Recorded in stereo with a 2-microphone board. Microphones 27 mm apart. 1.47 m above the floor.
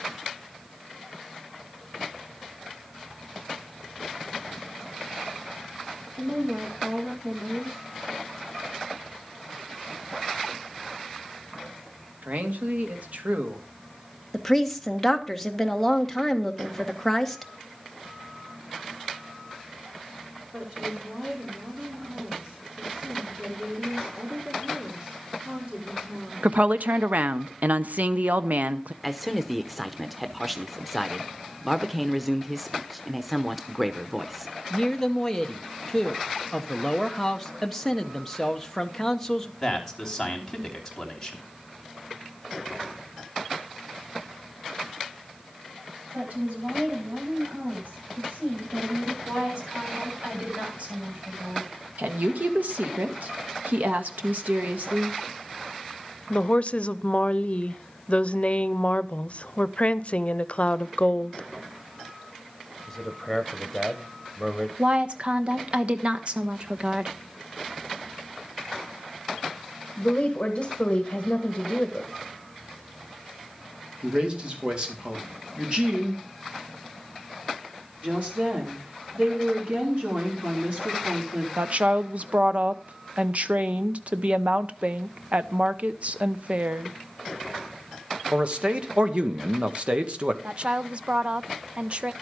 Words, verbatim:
Ano mo, tawag mo na. Strangely, it's true. The priests and doctors have been a long time looking for the Christ. But it's been wide and wide Cropole turned around, and on seeing the old man... As soon as the excitement had partially subsided, Barbicane resumed his speech in a somewhat graver voice. Near the moiety, two of the lower house absented themselves from councils. That's the scientific explanation. But to his wide and wondering eyes, it seemed that in his wise conduct I did not so much regard. Can you keep a secret? He asked mysteriously. The horses of Marly, those neighing marbles, were prancing in a cloud of gold. Is it a prayer for the dead? Murmured. Wyatt's conduct I did not so much regard. Belief or disbelief has nothing to do with it. He raised his voice in hope. Eugene! Just then, they were again joined by Mister Franklin. That child was brought up and trained to be a mountebank at markets and fairs. For a state or union of states to a... That child was brought up and trained...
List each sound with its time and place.
6.2 s a woman speaking: 25° right (ahead or behind), 2 m
12.2 s a man speaking: 75° right (ahead or behind), 1.8 m
14.3 s a woman speaking: 5° left (ahead or behind), 1.4 m
20.5 s a woman speaking: 40° right (ahead or behind), 4 m
26.4 s a woman speaking: 75° right (ahead or behind), 0.8 m
29.0 s a man speaking: 5° right (ahead or behind), 0.8 m
34.7 s a man speaking: 10° left (ahead or behind), 0.9 m
39.6 s a man speaking: 10° left (ahead or behind), 3.5 m
46.1 s a woman speaking: 65° right (ahead or behind), 9.5 m
49.2 s a woman speaking: 40° right (ahead or behind), 9 m
52.0 s a woman speaking: 75° right (ahead or behind), 1.7 m
56.3 s a woman speaking: 50° left (ahead or behind), 0.6 m
62.9 s a man speaking: 5° right (ahead or behind), 1.1 m
64.8 s a woman speaking: 45° right (ahead or behind), 1.2 m
70.0 s a woman speaking: 40° left (ahead or behind), 1.6 m
74.0 s a man speaking: 35° right (ahead or behind), 3 m
78.0 s a woman speaking: 70° right (ahead or behind), 4.5 m
81.6 s a woman speaking: 55° right (ahead or behind), 0.9 m
88.3 s a man speaking: 45° right (ahead or behind), 1.2 m
90.4 s a woman speaking: 45° right (ahead or behind), 0.7 m